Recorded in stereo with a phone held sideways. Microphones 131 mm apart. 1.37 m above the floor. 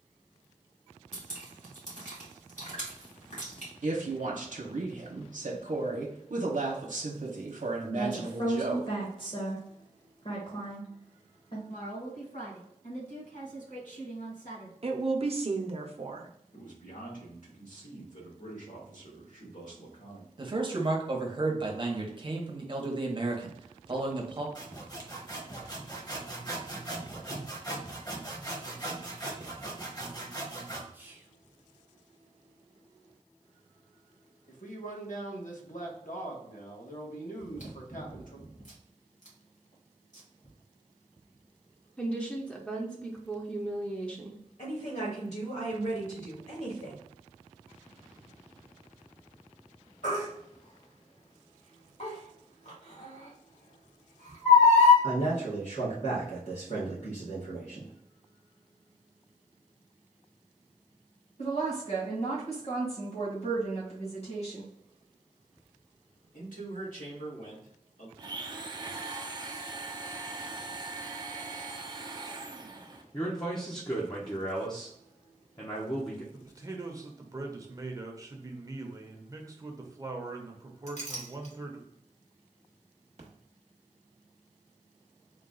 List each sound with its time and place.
1.1 s dripping: 60° left (ahead or behind), 1.9 m
3.8 s a woman speaking: 70° right (ahead or behind), 0.9 m
8.0 s a woman speaking: 50° left (ahead or behind), 1.2 m
11.7 s a woman speaking: 70° left (ahead or behind), 2.0 m
14.8 s a woman speaking: 45° right (ahead or behind), 0.7 m
16.5 s a man speaking: 70° left (ahead or behind), 1.9 m
20.4 s a man speaking: 35° right (ahead or behind), 0.9 m
24.6 s sawing: 30° left (ahead or behind), 1.0 m
30.9 s whispering: 15° right (ahead or behind), 1.0 m
34.5 s a man speaking: 70° left (ahead or behind), 1.2 m
37.4 s chewing: 65° left (ahead or behind), 1.7 m
42.0 s a woman speaking: 5° left (ahead or behind), 0.7 m
44.6 s a woman speaking: 75° left (ahead or behind), 1.8 m
50.0 s a baby crying: 60° left (ahead or behind), 1.7 m
55.0 s a man speaking: 55° left (ahead or behind), 2.0 m
61.4 s a woman speaking: 60° left (ahead or behind), 1.6 m
66.3 s a man speaking: 85° left, 1.8 m
68.2 s a blender: 30° right (ahead or behind), 0.5 m
73.1 s a man speaking: 30° left (ahead or behind), 0.7 m
76.3 s a man speaking: 25° right (ahead or behind), 0.7 m
80.9 s a clink: 55° left (ahead or behind), 1.1 m
83.2 s a splash: 50° right (ahead or behind), 1.0 m